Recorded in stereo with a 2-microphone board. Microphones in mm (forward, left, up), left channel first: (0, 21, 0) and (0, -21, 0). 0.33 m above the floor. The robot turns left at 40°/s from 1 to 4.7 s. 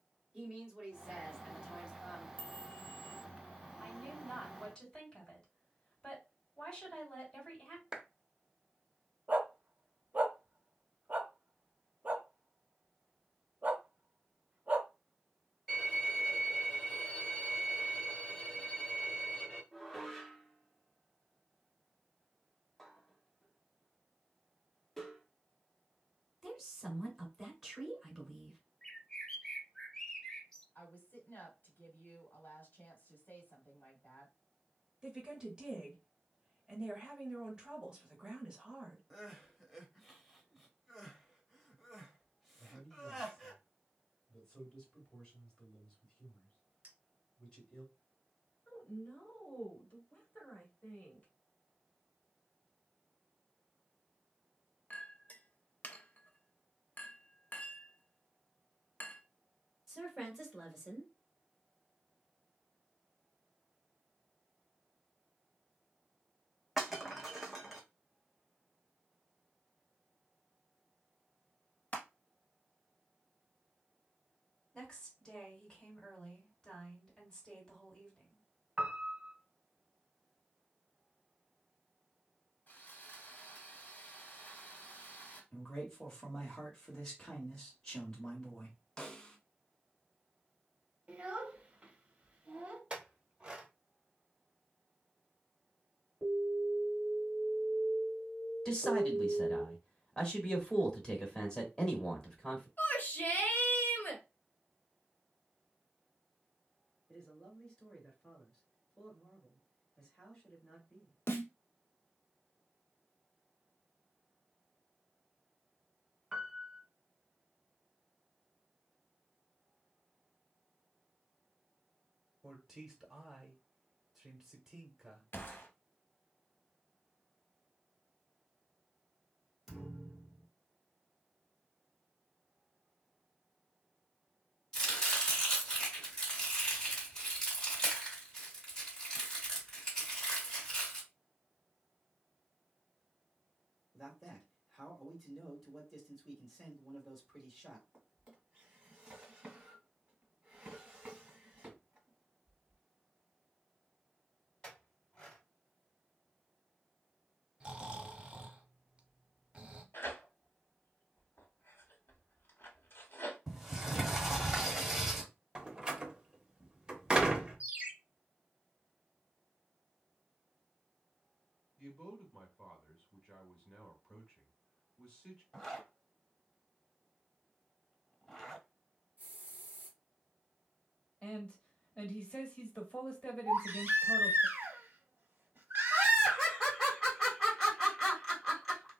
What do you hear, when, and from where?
0.3 s a woman speaking: 25° right (ahead or behind), 1.4 m; by 2.3 s 15° right (ahead or behind), 1.4 m
2.4 s a chime: 130° left, 1.1 m; by 3.2 s 95° left, 1.1 m
3.8 s a woman speaking: 165° right, 1.9 m; by 7.8 s 160° left, 1.9 m
7.9 s a clap: 15° right (ahead or behind), 0.7 m
9.3 s a dog barking: 40° right (ahead or behind), 0.5 m
15.7 s a violin: centre (ahead or behind), 2.0 m
19.7 s dishes clattering: 5° left (ahead or behind), 1.3 m
26.4 s a woman speaking: 5° left (ahead or behind), 1.5 m
28.8 s a bird: 15° left (ahead or behind), 0.6 m
30.8 s a woman speaking: 40° left (ahead or behind), 1.3 m
35.0 s a woman speaking: 20° right (ahead or behind), 1.5 m
39.1 s crying: centre (ahead or behind), 0.8 m
42.6 s a man speaking: 10° left (ahead or behind), 1.9 m
46.8 s a clink: 50° right (ahead or behind), 0.7 m
48.7 s a woman speaking: 40° left (ahead or behind), 1.5 m
54.9 s a clink: 40° left (ahead or behind), 0.5 m
59.9 s a woman speaking: 5° right (ahead or behind), 1.4 m
66.8 s breaking glass: 5° right (ahead or behind), 0.8 m
71.9 s crushing: 35° left (ahead or behind), 1.1 m
74.7 s a woman speaking: 10° left (ahead or behind), 1.6 m
78.8 s a piano: 30° right (ahead or behind), 0.8 m
82.7 s sawing: 40° left (ahead or behind), 1.2 m
85.5 s a man speaking: 10° left (ahead or behind), 1.1 m
89.0 s a snare drum: 15° left (ahead or behind), 0.7 m
91.1 s a child speaking: 30° right (ahead or behind), 0.8 m
92.9 s a clink: 25° right (ahead or behind), 0.7 m
96.2 s an alarm: 5° left (ahead or behind), 1.6 m
98.7 s a man speaking: 20° left (ahead or behind), 1.1 m
102.8 s a shout: 45° left (ahead or behind), 1.2 m
107.1 s a man speaking: 10° left (ahead or behind), 1.6 m
111.3 s a snare drum: 80° left, 0.9 m
116.3 s a piano: 15° right (ahead or behind), 0.8 m
122.4 s a man speaking: 10° right (ahead or behind), 0.9 m
125.3 s a gunshot: 65° left (ahead or behind), 0.6 m
129.7 s a thud: 10° right (ahead or behind), 1.2 m
134.7 s chopping: 10° left (ahead or behind), 1.6 m
143.9 s a man speaking: 5° right (ahead or behind), 1.3 m
147.9 s a drawer: 30° right (ahead or behind), 1.5 m
154.6 s a clink: 15° left (ahead or behind), 1.6 m
157.6 s snoring: 25° right (ahead or behind), 0.5 m
159.9 s tearing paper: 60° left (ahead or behind), 0.8 m
163.5 s a sliding door: 5° right (ahead or behind), 1.0 m
165.6 s a door slam: 25° right (ahead or behind), 0.6 m
167.6 s a ringtone: 45° right (ahead or behind), 0.9 m
171.8 s a man speaking: 15° left (ahead or behind), 1.1 m
175.5 s a zipper: 10° left (ahead or behind), 0.7 m
179.2 s a hiss: 40° right (ahead or behind), 1.3 m
181.2 s a man speaking: 25° left (ahead or behind), 1.0 m
183.5 s a baby crying: 60° right (ahead or behind), 0.7 m
185.9 s laughter: centre (ahead or behind), 1.8 m